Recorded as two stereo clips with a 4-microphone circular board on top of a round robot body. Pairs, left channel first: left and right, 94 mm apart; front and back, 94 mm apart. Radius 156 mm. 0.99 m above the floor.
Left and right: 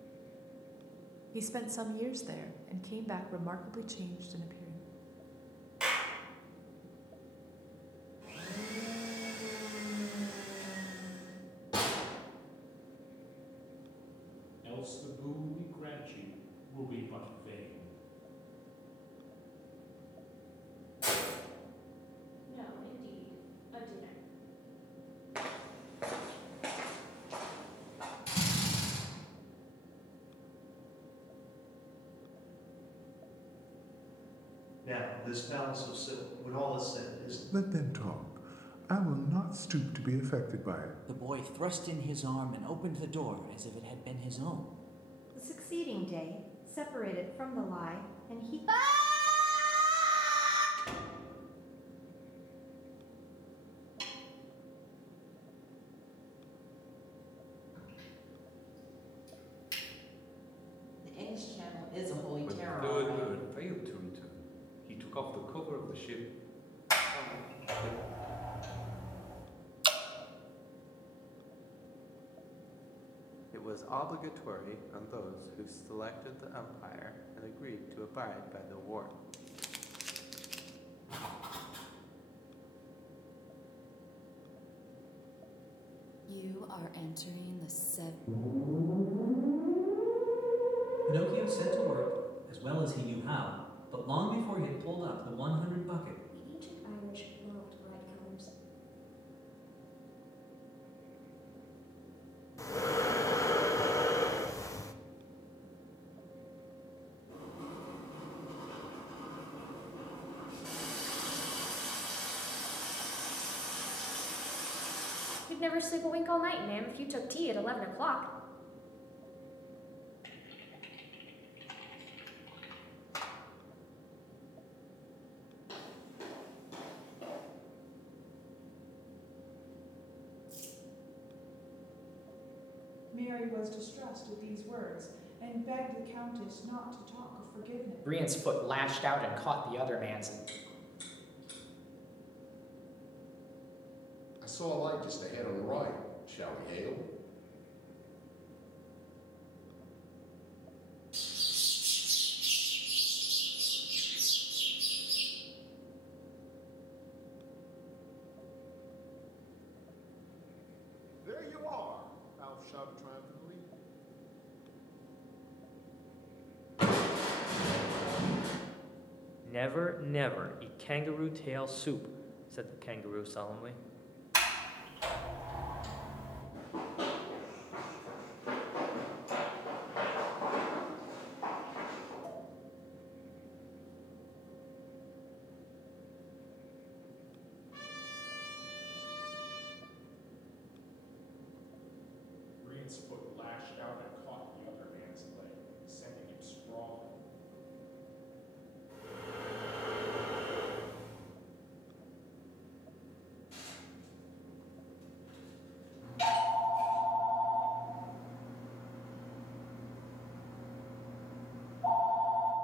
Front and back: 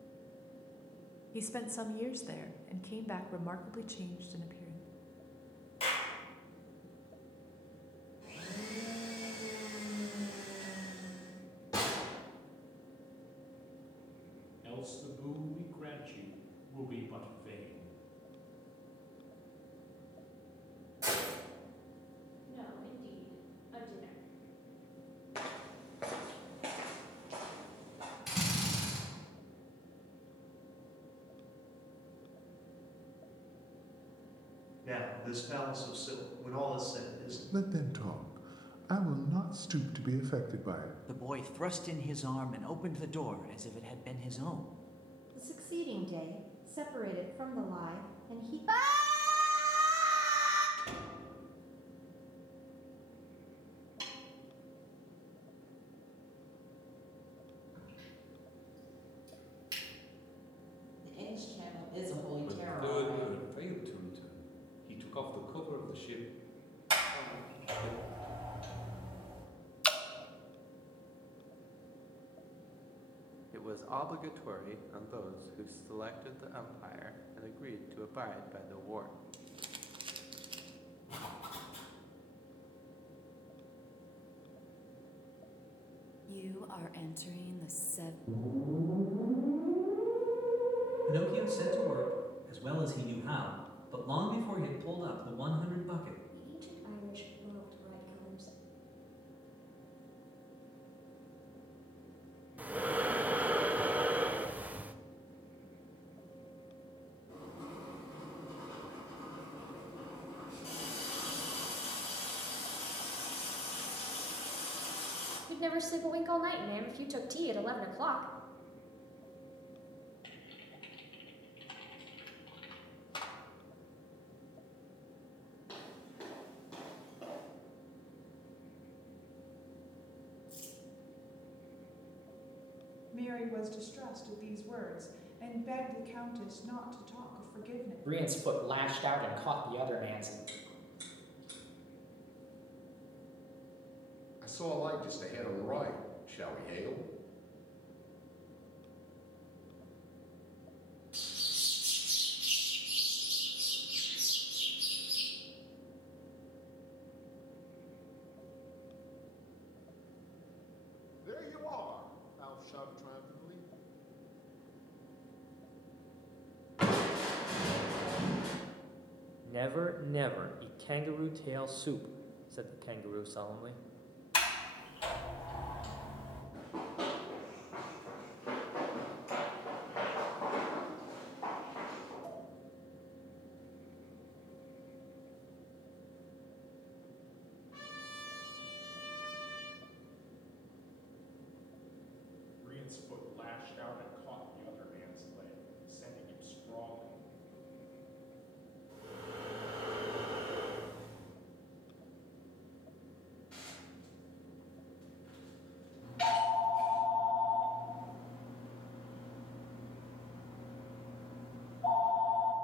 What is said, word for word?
He spent some years there and came back remarkably changed in appearance. Else the boon we grant you will be but vain. No, indeed, a dinner. Now, this palace of silk, when all is said, is... Let them talk. I will not stoop to be affected by it. The boy thrust in his arm and opened the door as if it had been his own. The succeeding day separated from the lie, and he... Ah! The English Channel is a holy when terror. When the third bird failed to return, he took off the cover of the ship. It was obligatory on those who selected the empire and agreed to abide by the war. You are entering the seven... Pinocchio set to work as well as he knew how, but long before he had pulled up the one hundred bucket. The ancient Irish loved bright colors. You'd never sleep a wink all night, ma'am, if you took tea at eleven o'clock. Mary was distressed at these words, and begged the Countess not to talk of forgiveness. Brien's foot lashed out and caught the other man's. I saw a light just ahead on the right. Shall we hail? There you are, Alf shouted triumphantly. Never, never eat kangaroo tail soup, said the kangaroo solemnly. Brien's foot lashed out and caught the other man's leg, sending him sprawling.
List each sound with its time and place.
1.3 s a woman speaking: 55° right, 0.7 m
5.8 s a clap: 10° right, 1.5 m
8.2 s a blender: 25° right, 0.8 m
11.7 s a gunshot: 50° left, 0.7 m
14.6 s a man speaking: 90° left, 3.5 m
21.0 s a gunshot: 120° left, 3 m
22.5 s a woman speaking: 65° left, 2.5 m
25.4 s footsteps: 15° right, 1.2 m; by 28.2 s 170° left, 2.5 m
28.3 s a drill: 90° left, 2.5 m
34.8 s a man speaking: 90° left, 3.5 m
37.5 s a man speaking: 145° right, 0.7 m
41.1 s a man speaking: 80° right, 0.6 m
45.4 s a woman speaking: 160° left, 0.7 m
48.7 s a shout: 130° right, 0.5 m
50.8 s a door slam: 175° right, 0.5 m
54.0 s a snare drum: 130° right, 1.2 m
57.8 s a crack: 135° left, 3 m
61.0 s a woman speaking: 170° right, 2.5 m
62.4 s a man speaking: 15° left, 1.3 m
66.9 s a sliding door: 145° left, 1.7 m
69.8 s dripping: 80° right, 0.6 m
73.5 s a man speaking: 130° left, 0.8 m
79.3 s crumpling: straight behind, 0.6 m
81.1 s a zipper: 10° left, 1.2 m
86.3 s a woman speaking: 55° left, 0.7 m
88.3 s a whoosh: 125° left, 1.8 m
91.1 s a man speaking: 130° right, 1.3 m
96.3 s a woman speaking: 130° left, 2 m
102.6 s breathing: 115° left, 0.6 m
107.3 s writing: 60° left, 3.5 m
110.6 s a running tap: 5° left, 1.3 m
115.5 s a woman speaking: 150° left, 1.0 m
120.2 s typing on a keyboard: 35° left, 0.8 m
125.7 s footsteps: 65° left, 3 m; by 127.5 s 115° left, 1.3 m
130.5 s crumpling: 40° right, 1.6 m
133.1 s a woman speaking: 90° right, 1.8 m
138.1 s a man speaking: 175° right, 0.9 m
140.5 s chewing: 130° left, 2.5 m
144.4 s a man speaking: 70° left, 1.7 m
151.1 s a bird: 105° right, 1.6 m
161.2 s a man speaking: 40° right, 1.0 m
166.8 s crushing: 80° left, 3 m
169.4 s a man speaking: 170° left, 0.6 m
174.3 s a sliding door: 35° right, 1.9 m
176.5 s running footsteps: 85° left, 3 m; by 182.1 s 45° left, 4.5 m
182.2 s a pop: 130° left, 2.5 m
187.7 s a trumpet: 50° left, 3.5 m
192.6 s a man speaking: 70° left, 2.5 m
198.9 s breathing: 160° left, 2 m
203.5 s dishes clattering: 80° left, 2.5 m
206.0 s a phone ringing: 30° left, 1.0 m